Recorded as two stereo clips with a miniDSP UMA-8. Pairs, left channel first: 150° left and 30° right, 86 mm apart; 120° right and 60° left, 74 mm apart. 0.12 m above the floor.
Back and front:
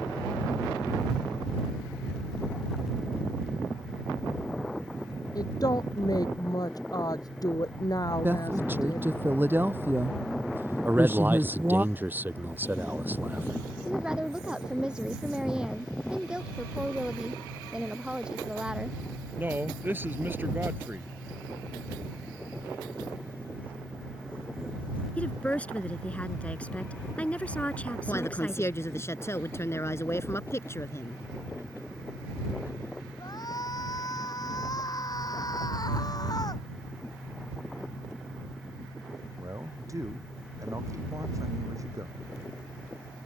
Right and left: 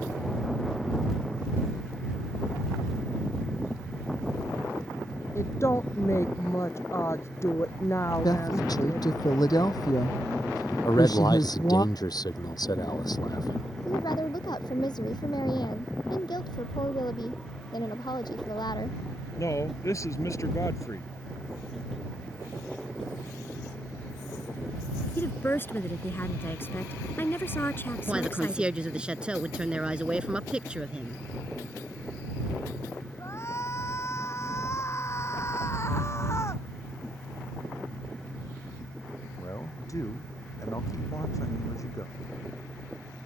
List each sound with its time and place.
5.3 s a woman speaking: 170° right
8.2 s a woman speaking: 95° right
10.8 s a man speaking: 95° right
13.9 s a woman speaking: 110° right
19.4 s a man speaking: 90° right
25.2 s a woman speaking: 150° right
28.1 s a woman speaking: 125° left
33.2 s a shout: 170° right
39.4 s a man speaking: 80° right